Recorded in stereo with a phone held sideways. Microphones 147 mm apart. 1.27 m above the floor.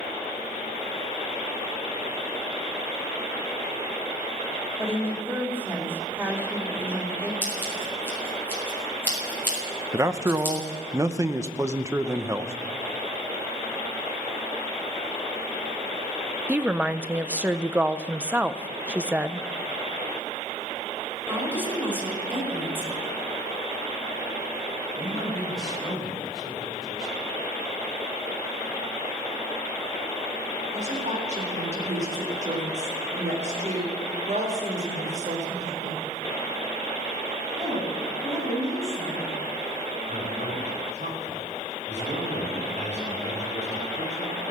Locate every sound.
4.8 s a woman speaking: 15° right (ahead or behind), 3 m
7.4 s scissors: 15° right (ahead or behind), 6.5 m
9.9 s a man speaking: 20° right (ahead or behind), 0.7 m
16.5 s a woman speaking: 10° right (ahead or behind), 0.5 m
21.3 s a woman speaking: 15° right (ahead or behind), 5.5 m
24.9 s a man speaking: centre (ahead or behind), 7.5 m
30.7 s a woman speaking: 55° right (ahead or behind), 4 m
37.6 s a woman speaking: 20° right (ahead or behind), 8 m
40.1 s a man speaking: 55° right (ahead or behind), 5.5 m